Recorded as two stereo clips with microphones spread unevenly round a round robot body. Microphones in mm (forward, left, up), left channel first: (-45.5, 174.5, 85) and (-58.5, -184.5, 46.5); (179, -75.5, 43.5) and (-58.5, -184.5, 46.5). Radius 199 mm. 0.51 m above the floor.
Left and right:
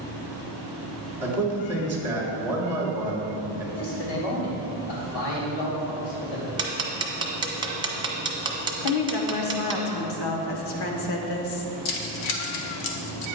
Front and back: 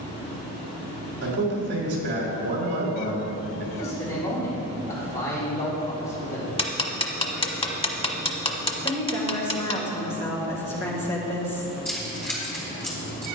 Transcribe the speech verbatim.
I put the things back one by one and tested memory at five notebooks together. Sonny Jumper smiled to himself as his friend said this.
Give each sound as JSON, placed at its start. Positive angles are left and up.
{"t": 1.2, "sound": "a man speaking", "azimuth_deg": -175, "distance_m": 3.0}
{"t": 3.8, "sound": "a man speaking", "azimuth_deg": 95, "distance_m": 3.5}
{"t": 6.6, "sound": "ticking", "azimuth_deg": -30, "distance_m": 1.3}
{"t": 8.8, "sound": "a woman speaking", "azimuth_deg": 90, "distance_m": 1.5}
{"t": 11.8, "sound": "keys jangling", "azimuth_deg": 110, "distance_m": 1.3}